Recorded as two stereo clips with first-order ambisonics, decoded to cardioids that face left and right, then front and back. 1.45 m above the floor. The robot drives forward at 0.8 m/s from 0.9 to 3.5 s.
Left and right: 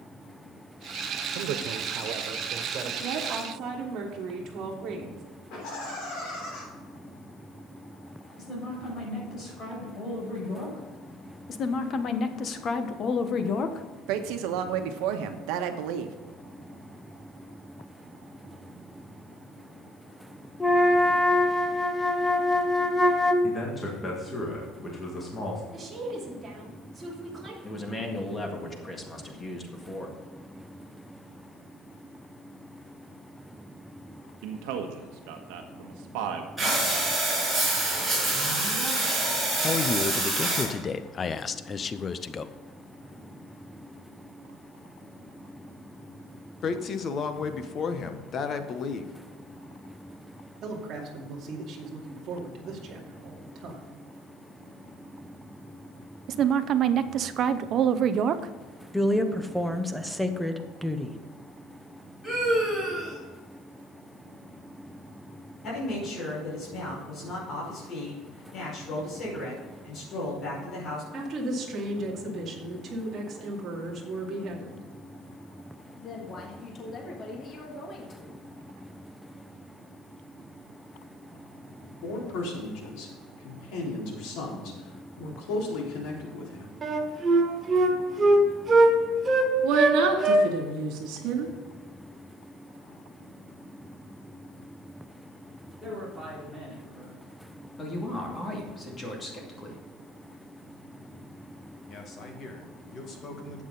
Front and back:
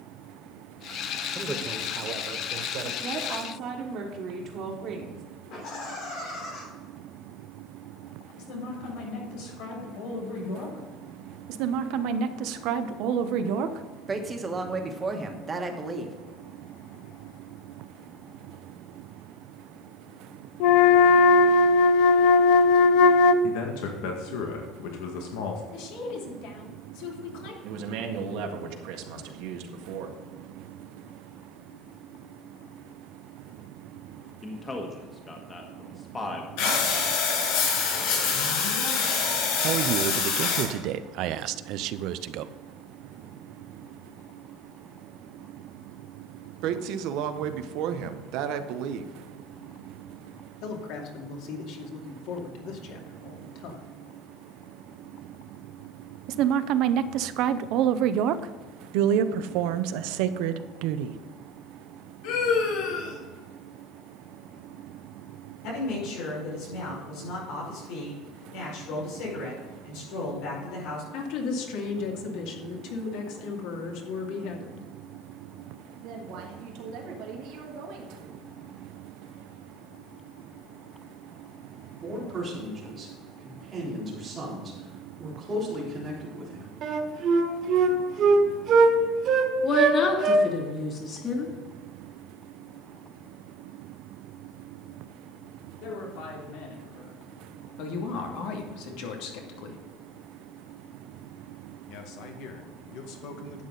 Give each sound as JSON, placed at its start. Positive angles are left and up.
{"t": 1.4, "sound": "a man speaking", "azimuth_deg": -95, "distance_m": 0.9}
{"t": 3.0, "sound": "a woman speaking", "azimuth_deg": -125, "distance_m": 1.3}
{"t": 5.5, "sound": "laughter", "azimuth_deg": 45, "distance_m": 4.0}
{"t": 8.4, "sound": "a woman speaking", "azimuth_deg": 25, "distance_m": 5.5}
{"t": 11.5, "sound": "a woman speaking", "azimuth_deg": 150, "distance_m": 1.0}
{"t": 14.1, "sound": "a woman speaking", "azimuth_deg": -110, "distance_m": 1.3}
{"t": 20.6, "sound": "a flute", "azimuth_deg": 5, "distance_m": 0.7}
{"t": 23.4, "sound": "a man speaking", "azimuth_deg": 10, "distance_m": 1.9}
{"t": 25.7, "sound": "a woman speaking", "azimuth_deg": -10, "distance_m": 3.0}
{"t": 27.6, "sound": "a man speaking", "azimuth_deg": 165, "distance_m": 1.7}
{"t": 34.4, "sound": "a man speaking", "azimuth_deg": -75, "distance_m": 1.4}
{"t": 36.6, "sound": "breathing", "azimuth_deg": -5, "distance_m": 5.5}
{"t": 39.6, "sound": "a man speaking", "azimuth_deg": 155, "distance_m": 0.6}
{"t": 46.6, "sound": "a woman speaking", "azimuth_deg": 150, "distance_m": 0.9}
{"t": 50.6, "sound": "a man speaking", "azimuth_deg": -35, "distance_m": 2.5}
{"t": 56.3, "sound": "a woman speaking", "azimuth_deg": -145, "distance_m": 0.6}
{"t": 58.9, "sound": "a woman speaking", "azimuth_deg": 180, "distance_m": 0.8}
{"t": 62.2, "sound": "a scream", "azimuth_deg": 5, "distance_m": 2.0}
{"t": 65.6, "sound": "a man speaking", "azimuth_deg": 30, "distance_m": 5.5}
{"t": 71.1, "sound": "a woman speaking", "azimuth_deg": -30, "distance_m": 2.5}
{"t": 76.0, "sound": "a woman speaking", "azimuth_deg": 155, "distance_m": 1.6}
{"t": 82.0, "sound": "a man speaking", "azimuth_deg": 115, "distance_m": 4.0}
{"t": 86.8, "sound": "a flute", "azimuth_deg": -155, "distance_m": 1.4}
{"t": 89.6, "sound": "a woman speaking", "azimuth_deg": -65, "distance_m": 2.5}
{"t": 95.8, "sound": "a man speaking", "azimuth_deg": 5, "distance_m": 4.5}
{"t": 97.8, "sound": "a woman speaking", "azimuth_deg": 20, "distance_m": 2.5}
{"t": 101.9, "sound": "a man speaking", "azimuth_deg": 30, "distance_m": 1.8}